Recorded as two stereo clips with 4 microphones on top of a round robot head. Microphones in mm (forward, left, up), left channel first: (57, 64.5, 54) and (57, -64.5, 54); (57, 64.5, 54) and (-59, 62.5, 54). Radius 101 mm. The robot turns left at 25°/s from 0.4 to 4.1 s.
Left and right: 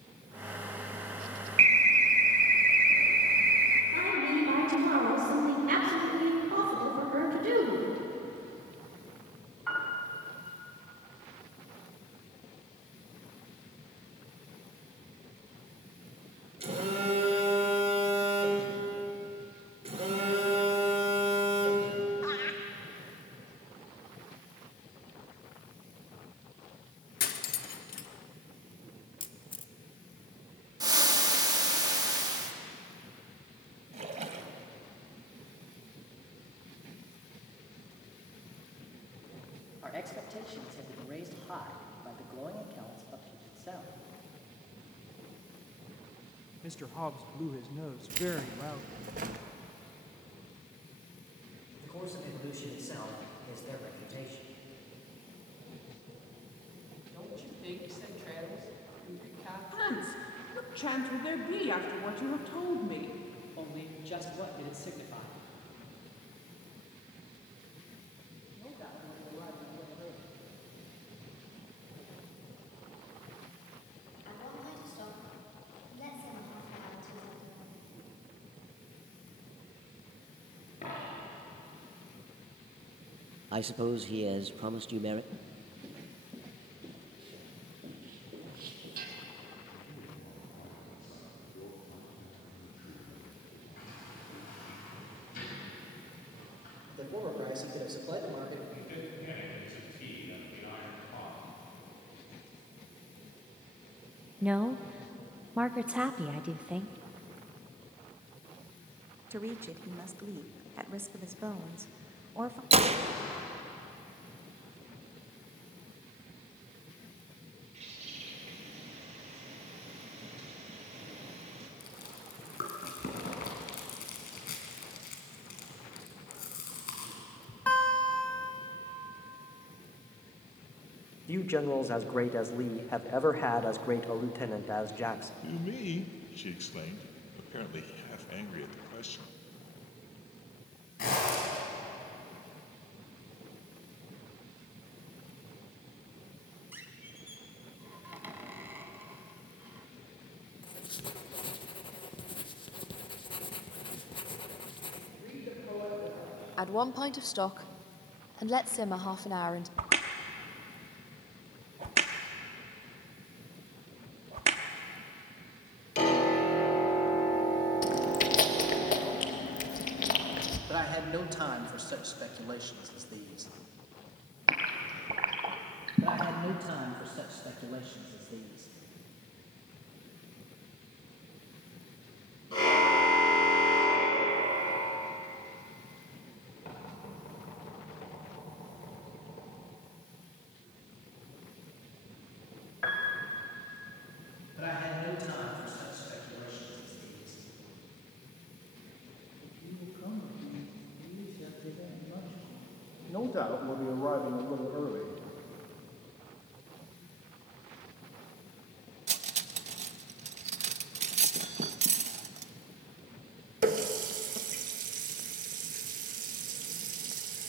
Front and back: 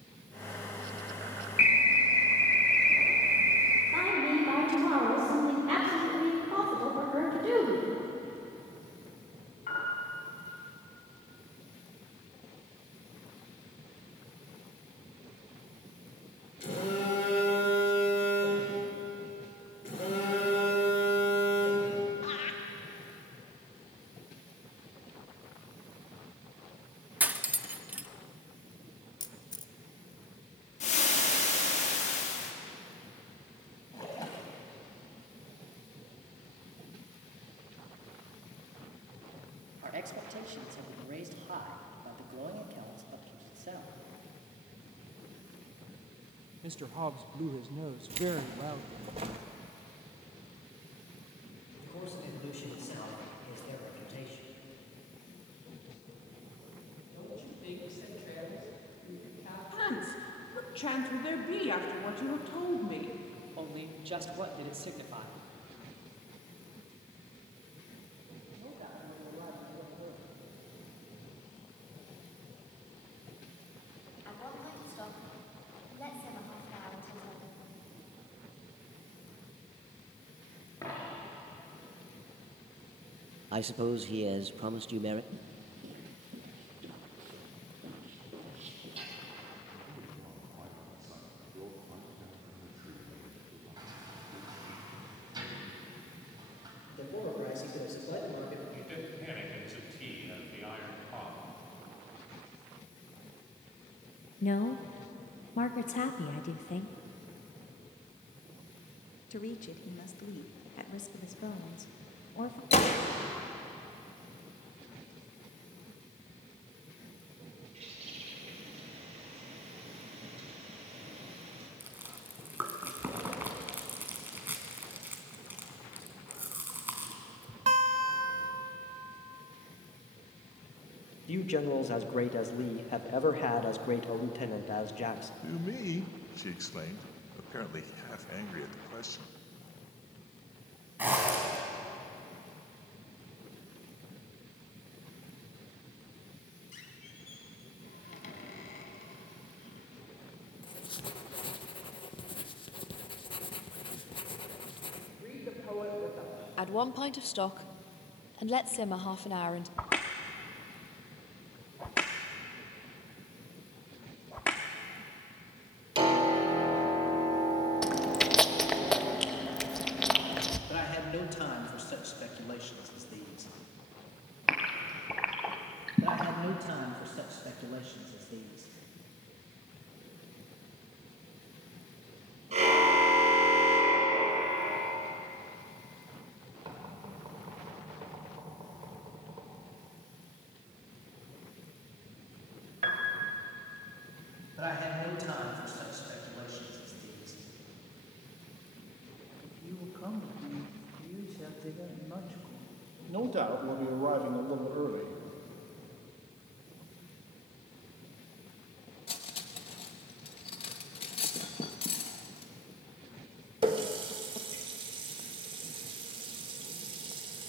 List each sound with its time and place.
1.6 s an alarm: 55° right, 1.1 m; by 3.8 s 110° right, 1.1 m
3.9 s a woman speaking: 95° right, 4 m; by 7.8 s 100° right, 4 m
9.7 s a piano: straight ahead, 7.5 m
16.6 s a phone buzzing: 50° right, 5.5 m
22.2 s laughter: 20° left, 1.4 m
27.2 s cutlery clinking: 105° left, 1.1 m
29.2 s a camera shutter: 50° left, 1.2 m
30.8 s frying: 30° right, 2 m
33.9 s a splash: 70° right, 1.5 m
39.8 s a man speaking: straight behind, 2 m
46.6 s a woman speaking: straight behind, 0.5 m
48.1 s keys jangling: 125° right, 1.0 m
51.8 s a man speaking: 25° left, 5.5 m
57.1 s a woman speaking: straight ahead, 7 m
59.7 s a woman speaking: 40° left, 2.0 m
63.6 s a man speaking: 140° left, 2 m
68.6 s a man speaking: 165° left, 3 m
74.2 s a woman speaking: 75° left, 7 m
80.8 s a dropped coin: 65° left, 7 m
83.5 s a man speaking: 140° right, 0.5 m
85.3 s footsteps: straight behind, 2.5 m; by 89.1 s 120° right, 2 m
89.7 s a man speaking: 120° left, 4 m
93.8 s a sliding door: 125° left, 5.5 m
96.9 s a man speaking: 35° right, 5 m
98.7 s a man speaking: 90° left, 9 m
104.4 s a woman speaking: 10° right, 0.8 m
109.3 s a woman speaking: 15° right, 1.3 m
112.7 s a gunshot: 55° right, 0.7 m
117.7 s a bird: 135° right, 3 m
121.8 s chewing: 110° left, 3.5 m
127.7 s a guitar: 170° left, 2.0 m
131.3 s a man speaking: 20° left, 1.6 m
135.4 s a man speaking: 60° left, 1.4 m
141.0 s a zipper: 105° left, 5 m
146.7 s a squeak: 15° right, 1.8 m
150.6 s writing: 40° left, 1.2 m
155.2 s a woman speaking: 80° left, 4 m
156.6 s a woman speaking: 30° left, 0.6 m
159.8 s a crack: 80° right, 0.7 m
165.9 s a piano: 135° left, 6 m
167.8 s chewing: 85° left, 1.6 m
170.7 s a man speaking: 35° right, 2.5 m
174.5 s a gasp: 90° right, 1.0 m
176.0 s a man speaking: 145° right, 1.3 m
182.5 s a car horn: 155° left, 5.5 m
186.7 s knocking: 135° left, 4.5 m
192.8 s a piano: 170° left, 2.5 m
194.6 s a man speaking: 120° left, 9 m
199.4 s a woman speaking: 95° left, 2.5 m
203.1 s a man speaking: 160° left, 1.8 m
209.1 s cutlery clinking: 60° right, 0.7 m
213.6 s a running tap: 120° right, 1.0 m